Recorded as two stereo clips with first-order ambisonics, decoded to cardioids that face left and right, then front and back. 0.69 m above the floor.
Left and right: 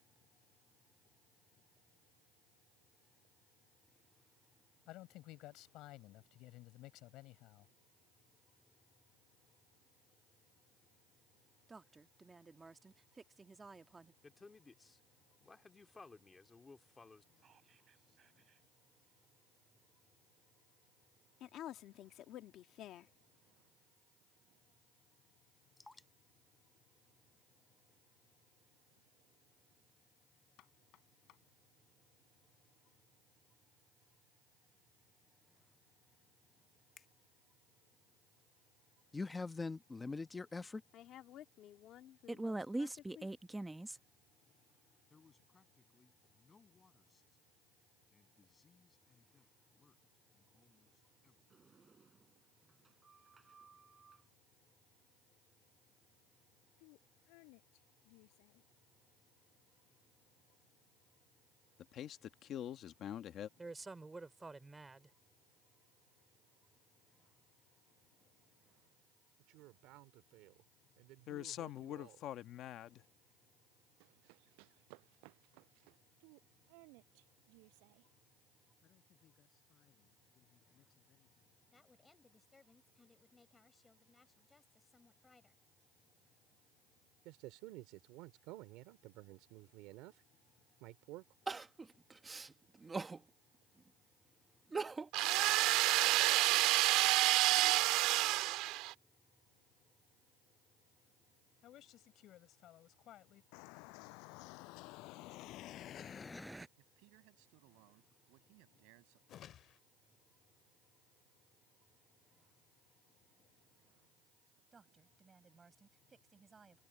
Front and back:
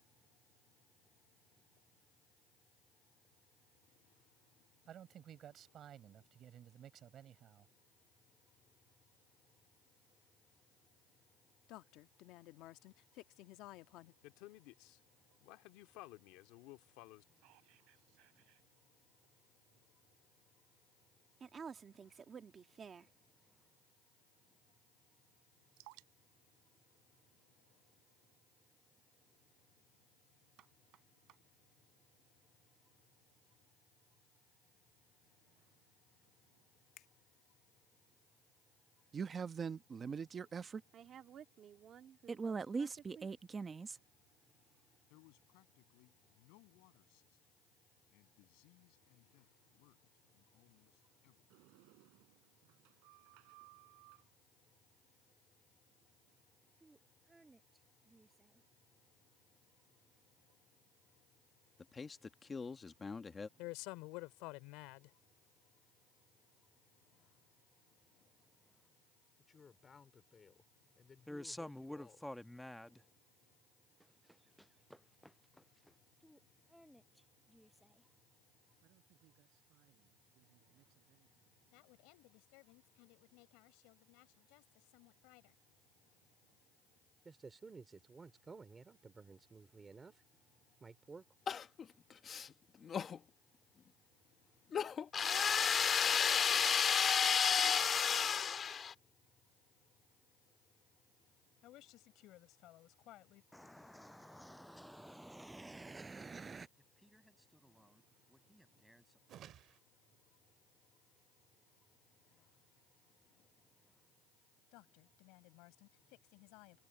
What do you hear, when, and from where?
4.9 s a man speaking: 125° left
11.7 s a woman speaking: 15° right
14.2 s a man speaking: 15° left
17.4 s whispering: 150° right
21.4 s a woman speaking: 120° left
25.8 s dripping: 175° left
30.6 s knocking: 135° left
37.0 s a finger snap: 30° left
39.1 s a man speaking: 155° left
40.9 s a woman speaking: 130° left
42.3 s a woman speaking: 160° right
45.1 s a man speaking: 15° left
51.5 s a sliding door: 160° right
56.8 s a woman speaking: 100° left
61.8 s a man speaking: 70° left
63.6 s a man speaking: 10° right
69.4 s a woman speaking: 70° right
71.3 s a man speaking: 90° left
74.0 s running footsteps: 95° right; by 76.0 s 90° right
76.2 s a woman speaking: 90° right
78.8 s a man speaking: 145° left
81.7 s a woman speaking: 10° left
87.2 s a man speaking: 110° right
91.5 s crying: 30° right
95.1 s a drill: 65° right
101.6 s a woman speaking: 40° left
103.5 s footsteps: 90° left; by 106.7 s 145° right
106.8 s a man speaking: 95° right
109.3 s a whoosh: 135° left
114.7 s a woman speaking: 15° right